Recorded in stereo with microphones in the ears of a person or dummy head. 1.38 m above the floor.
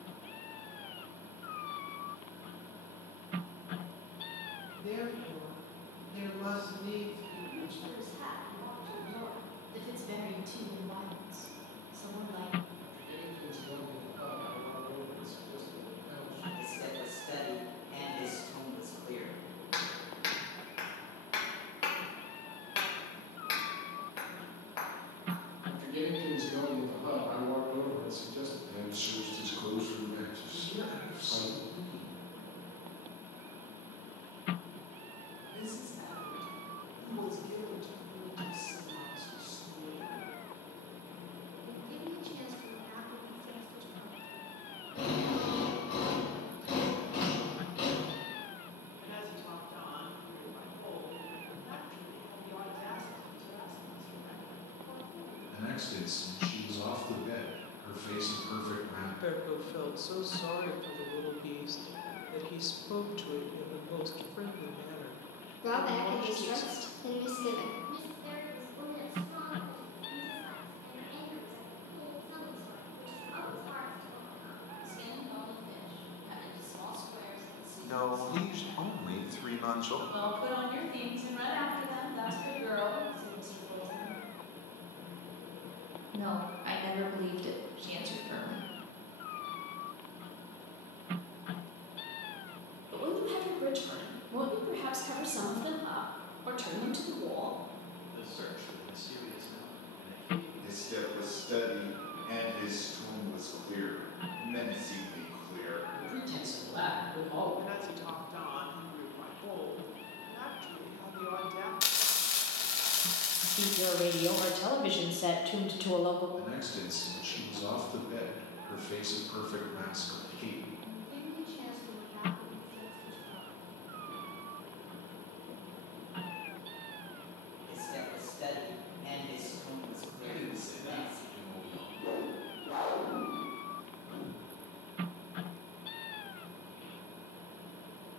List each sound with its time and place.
4.7 s a woman speaking: 50° left (ahead or behind), 0.9 m; by 7.3 s 25° right (ahead or behind), 1.7 m
7.5 s a woman speaking: 45° right (ahead or behind), 0.6 m
9.7 s a woman speaking: 55° right (ahead or behind), 0.7 m
12.8 s a man speaking: 65° right (ahead or behind), 1.4 m
16.6 s a man speaking: 70° left (ahead or behind), 1.7 m
19.7 s hammering: 20° left (ahead or behind), 1.0 m
25.7 s a man speaking: 75° right (ahead or behind), 1.4 m
28.7 s a man speaking: 50° right (ahead or behind), 1.1 m
30.5 s a man speaking: 40° left (ahead or behind), 0.9 m
35.5 s a woman speaking: 50° left (ahead or behind), 1.2 m
41.6 s a woman speaking: 45° right (ahead or behind), 0.7 m
45.0 s a drill: 55° left (ahead or behind), 1.7 m
49.0 s a woman speaking: 70° left (ahead or behind), 1.8 m
55.5 s a man speaking: 75° left (ahead or behind), 0.9 m
59.2 s a woman speaking: 65° left (ahead or behind), 0.5 m
65.6 s a woman speaking: 60° left (ahead or behind), 0.7 m
67.9 s a woman speaking: 55° right (ahead or behind), 0.7 m
74.8 s a woman speaking: 40° right (ahead or behind), 1.7 m
77.8 s a man speaking: 70° left (ahead or behind), 0.6 m
80.1 s a woman speaking: 90° right, 1.4 m
86.1 s a woman speaking: 35° right (ahead or behind), 0.6 m
92.9 s a woman speaking: 35° right (ahead or behind), 0.5 m
98.1 s a man speaking: 50° left (ahead or behind), 0.5 m
100.6 s a man speaking: 40° right (ahead or behind), 1.4 m
105.9 s a man speaking: 65° right (ahead or behind), 1.2 m
107.6 s a woman speaking: 70° left (ahead or behind), 0.7 m
111.8 s frying: 45° left (ahead or behind), 0.6 m
113.5 s a woman speaking: 35° left (ahead or behind), 0.6 m
116.4 s a man speaking: 75° left (ahead or behind), 1.1 m
120.8 s a woman speaking: 25° right (ahead or behind), 0.8 m
127.7 s a man speaking: 60° left (ahead or behind), 1.7 m
130.2 s a man speaking: 30° right (ahead or behind), 1.7 m
131.9 s a whoosh: 65° left (ahead or behind), 0.7 m